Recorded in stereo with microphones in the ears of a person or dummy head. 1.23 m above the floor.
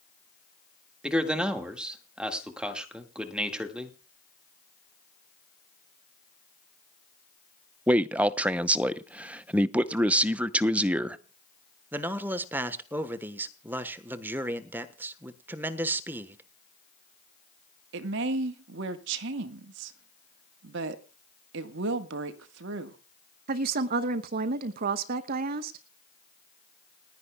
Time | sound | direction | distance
1.0 | a man speaking | 5° right (ahead or behind) | 1.9 m
7.9 | a man speaking | 5° right (ahead or behind) | 0.7 m
11.9 | a man speaking | 10° right (ahead or behind) | 1.1 m
17.9 | a woman speaking | 70° right (ahead or behind) | 1.6 m
23.5 | a woman speaking | 50° right (ahead or behind) | 0.8 m